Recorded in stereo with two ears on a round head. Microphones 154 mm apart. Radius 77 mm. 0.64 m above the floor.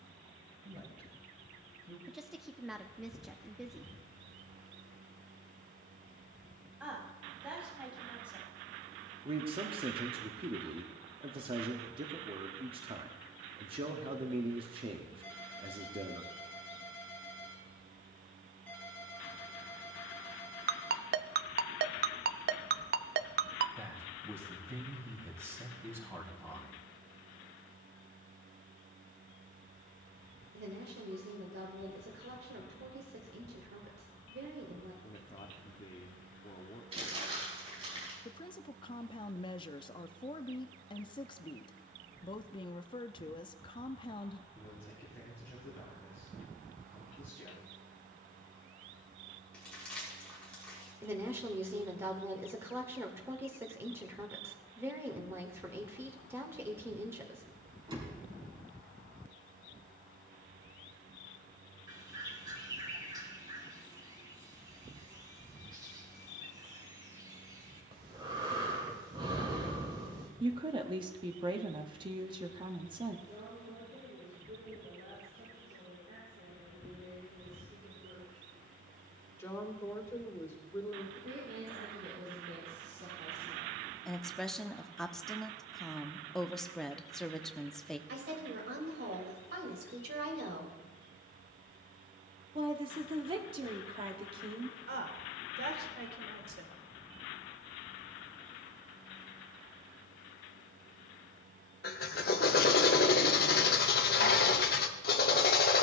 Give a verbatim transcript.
What? Just to keep him out of mischief and busy. Ah, that I cannot say. Read some sentence repeatedly, emphasizing a different word each time, and show how the meaning is changed, as is done. That was the thing he had set his heart upon. The National Museum of Dublin is a collection of twenty-six ancient helmets, varying in length. When it thought the World War Two. The principal compound measures are four beat and six beat, both being referred to as compound. We'll take advantage of the darkness. Come, Kiss Joe. The National Museum in Dublin is a collection of twenty-six ancient trumpets, varying in length from eight feet down to eighteen inches. You could at least be brave enough to use your common sense. John Barker was really the last statutory accent to be made in speaking French. John Thornton was brilliant. The great man's alphabet was a mix, suffice to know. An expression of obstinate calm overspread Sir Richmond's face. I said you were, on the whole, the finest creature I know. Why, this is a victory, cried the king. Ah, that I cannot say.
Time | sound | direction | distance
0.7 | a woman speaking | 30° right (ahead or behind) | 3 m
2.1 | a woman speaking | 5° right (ahead or behind) | 0.7 m
6.8 | a woman speaking | 10° right (ahead or behind) | 4.5 m
9.2 | a man speaking | 35° right (ahead or behind) | 1.2 m
15.2 | a ringtone | 10° left (ahead or behind) | 4.5 m
20.7 | a ringtone | 65° right (ahead or behind) | 0.5 m
23.8 | a man speaking | 15° right (ahead or behind) | 3.5 m
30.5 | a woman speaking | 70° right (ahead or behind) | 2.0 m
35.0 | a man speaking | 30° left (ahead or behind) | 1.3 m
36.9 | crumpling | 40° right (ahead or behind) | 5.5 m
38.2 | a woman speaking | 30° left (ahead or behind) | 0.6 m
44.5 | a man speaking | 10° left (ahead or behind) | 4.5 m
49.5 | crumpling | 5° left (ahead or behind) | 6.5 m
51.0 | a woman speaking | 15° right (ahead or behind) | 1.8 m
57.9 | a door slam | 25° right (ahead or behind) | 4 m
61.9 | a bird | 25° right (ahead or behind) | 3 m
67.9 | breathing | 30° right (ahead or behind) | 2.5 m
70.4 | a woman speaking | 30° right (ahead or behind) | 1.1 m
73.3 | a woman speaking | 40° right (ahead or behind) | 7.5 m
79.4 | a woman speaking | 15° left (ahead or behind) | 3 m
81.2 | a woman speaking | 80° right | 5.5 m
84.0 | a woman speaking | centre (ahead or behind) | 0.7 m
88.1 | a woman speaking | 70° right (ahead or behind) | 3.5 m
92.5 | a woman speaking | 30° right (ahead or behind) | 1.5 m
94.9 | a woman speaking | 65° right (ahead or behind) | 2.5 m
101.8 | a drill | 65° left (ahead or behind) | 0.9 m